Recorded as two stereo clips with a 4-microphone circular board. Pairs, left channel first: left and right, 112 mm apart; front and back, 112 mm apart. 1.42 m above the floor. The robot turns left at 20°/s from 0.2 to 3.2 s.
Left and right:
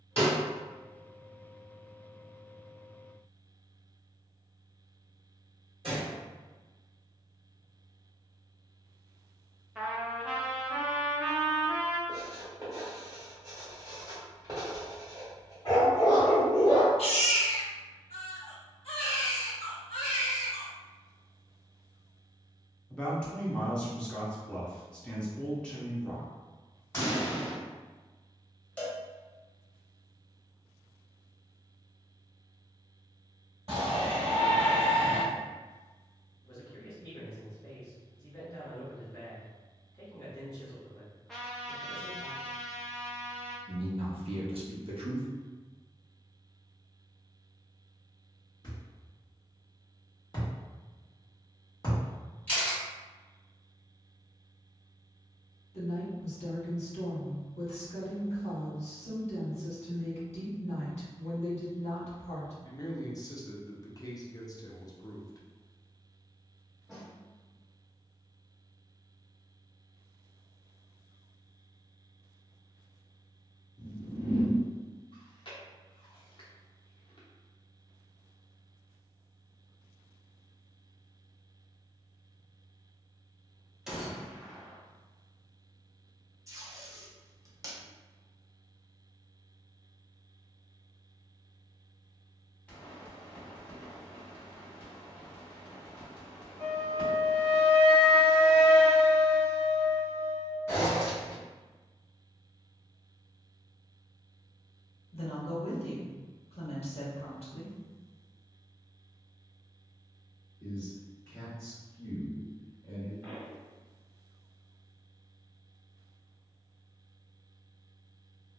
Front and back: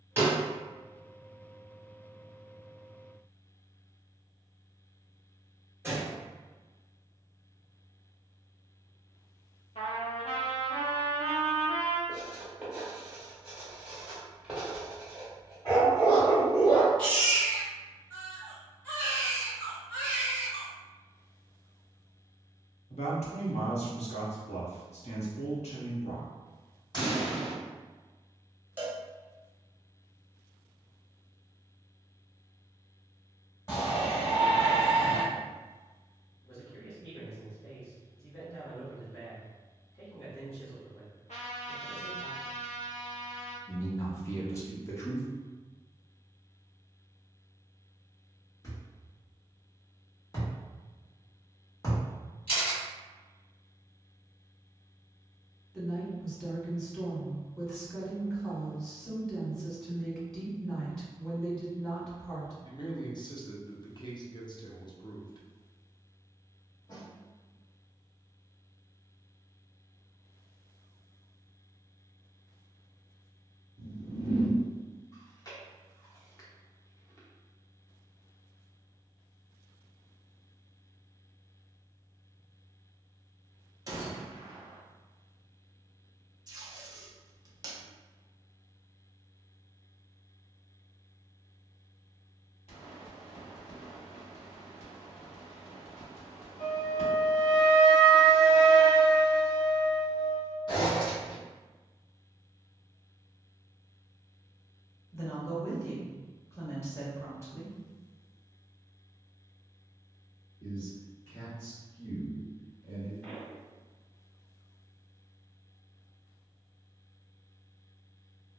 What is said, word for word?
About twenty miles from Scotts Bluff stands Old Chimney Rock. There was a curious eagerness in his face as he bent down and opened his bag, taking a thin chisel from it. Yet at the same time, you need not fear to speak the truth. The night was dark and stormy, with scudding clouds so dense as to make deep night when they did not part. He merely insisted that the case against him was proved. Then I'll go with you, Clement said promptly. Is Cat's feud and his...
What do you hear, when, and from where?
0.2 s a snare drum: 110° left, 1.7 m
5.8 s a gunshot: 115° right, 0.9 m
9.8 s a trumpet: 10° right, 0.6 m
12.1 s writing: 100° right, 1.4 m
15.7 s a dog barking: 40° left, 1.9 m
17.0 s a baby crying: 80° left, 1.1 m
22.9 s a man speaking: 10° left, 0.9 m
26.9 s a pop: 25° left, 1.9 m
28.8 s a cowbell: 145° left, 0.9 m
33.7 s a shout: 65° right, 1.4 m
36.4 s a man speaking: 30° left, 1.2 m
41.3 s a trumpet: 5° left, 0.7 m
43.7 s a man speaking: 65° right, 0.7 m
48.6 s a thud: 50° left, 1.3 m
52.5 s a camera shutter: 20° left, 1.9 m
55.7 s a woman speaking: 85° left, 1.2 m
62.6 s a man speaking: 40° left, 0.6 m
66.9 s a snare drum: straight ahead, 1.4 m
73.8 s a whoosh: 140° right, 1.0 m
75.1 s chewing: 55° left, 0.7 m
83.9 s a gunshot: 175° right, 0.6 m
86.5 s tape being pulled: 140° right, 0.6 m
92.7 s a pop: 15° left, 1.2 m
96.6 s a flute: 65° right, 1.9 m
100.7 s a zipper: 30° left, 0.8 m
105.1 s a woman speaking: 65° left, 1.1 m
110.6 s a man speaking: 20° left, 1.3 m
113.2 s a pop: 80° right, 1.7 m